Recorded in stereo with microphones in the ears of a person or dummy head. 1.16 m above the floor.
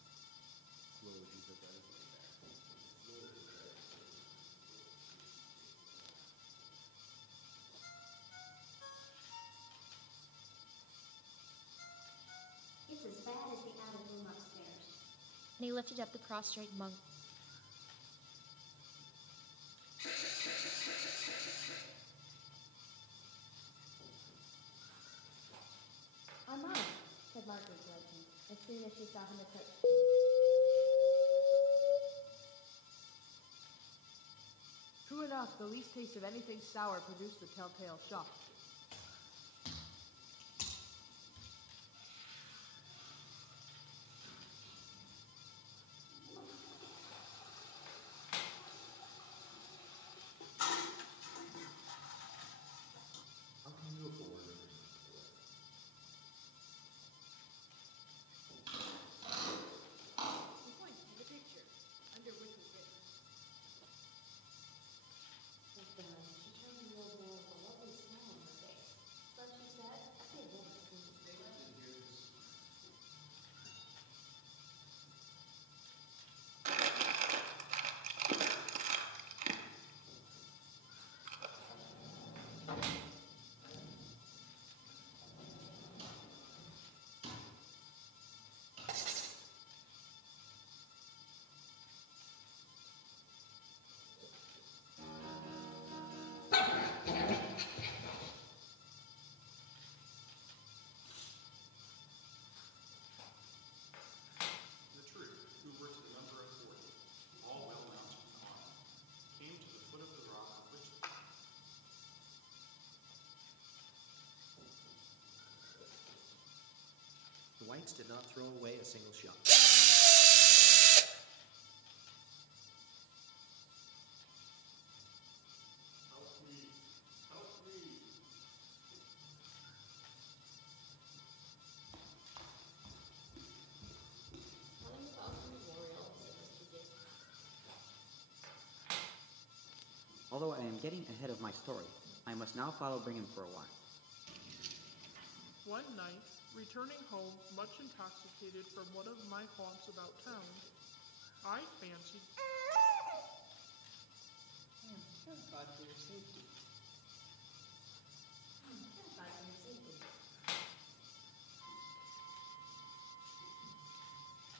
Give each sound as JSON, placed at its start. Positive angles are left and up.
{"t": 0.9, "sound": "a man speaking", "side_deg": -70, "distance_m": 0.9}
{"t": 7.8, "sound": "a ringtone", "side_deg": 80, "distance_m": 2.5}
{"t": 12.9, "sound": "a woman speaking", "side_deg": 80, "distance_m": 2.5}
{"t": 15.6, "sound": "a woman speaking", "side_deg": -10, "distance_m": 0.5}
{"t": 20.0, "sound": "an alarm", "side_deg": 65, "distance_m": 2.5}
{"t": 26.5, "sound": "a woman speaking", "side_deg": 35, "distance_m": 1.5}
{"t": 29.8, "sound": "an alarm", "side_deg": 35, "distance_m": 0.6}
{"t": 35.1, "sound": "a woman speaking", "side_deg": 20, "distance_m": 0.6}
{"t": 38.9, "sound": "footsteps", "side_deg": 40, "distance_m": 6.0}
{"t": 41.9, "sound": "a cupboard door", "side_deg": -40, "distance_m": 7.0}
{"t": 46.1, "sound": "a toilet flushing", "side_deg": 25, "distance_m": 4.0}
{"t": 50.4, "sound": "dishes clattering", "side_deg": 75, "distance_m": 1.0}
{"t": 53.6, "sound": "a man speaking", "side_deg": -25, "distance_m": 3.5}
{"t": 58.7, "sound": "chewing", "side_deg": -30, "distance_m": 7.5}
{"t": 60.6, "sound": "a woman speaking", "side_deg": -60, "distance_m": 2.0}
{"t": 65.8, "sound": "a woman speaking", "side_deg": -30, "distance_m": 4.5}
{"t": 71.2, "sound": "a man speaking", "side_deg": -75, "distance_m": 9.5}
{"t": 73.7, "sound": "a guitar", "side_deg": 80, "distance_m": 6.0}
{"t": 76.7, "sound": "crumpling", "side_deg": -45, "distance_m": 1.5}
{"t": 81.7, "sound": "a sliding door", "side_deg": 40, "distance_m": 7.0}
{"t": 86.0, "sound": "an alarm clock", "side_deg": -40, "distance_m": 7.0}
{"t": 88.9, "sound": "writing", "side_deg": -45, "distance_m": 1.2}
{"t": 95.0, "sound": "a piano", "side_deg": -50, "distance_m": 10.0}
{"t": 96.5, "sound": "a dog barking", "side_deg": 55, "distance_m": 4.5}
{"t": 101.0, "sound": "tearing paper", "side_deg": 40, "distance_m": 2.5}
{"t": 104.9, "sound": "a man speaking", "side_deg": -80, "distance_m": 3.5}
{"t": 111.0, "sound": "a clap", "side_deg": 20, "distance_m": 2.0}
{"t": 117.6, "sound": "a man speaking", "side_deg": -60, "distance_m": 1.2}
{"t": 119.5, "sound": "a drill", "side_deg": -45, "distance_m": 0.6}
{"t": 126.1, "sound": "a man speaking", "side_deg": -30, "distance_m": 8.5}
{"t": 131.9, "sound": "footsteps", "side_deg": -25, "distance_m": 4.0}
{"t": 134.8, "sound": "a woman speaking", "side_deg": -35, "distance_m": 3.5}
{"t": 140.3, "sound": "a man speaking", "side_deg": -10, "distance_m": 0.5}
{"t": 144.3, "sound": "keys jangling", "side_deg": -50, "distance_m": 1.3}
{"t": 145.7, "sound": "a woman speaking", "side_deg": 70, "distance_m": 0.9}
{"t": 152.4, "sound": "a baby crying", "side_deg": -60, "distance_m": 1.1}
{"t": 154.8, "sound": "a woman speaking", "side_deg": -30, "distance_m": 2.0}
{"t": 158.6, "sound": "a woman speaking", "side_deg": -5, "distance_m": 4.0}
{"t": 161.6, "sound": "a trumpet", "side_deg": -15, "distance_m": 5.0}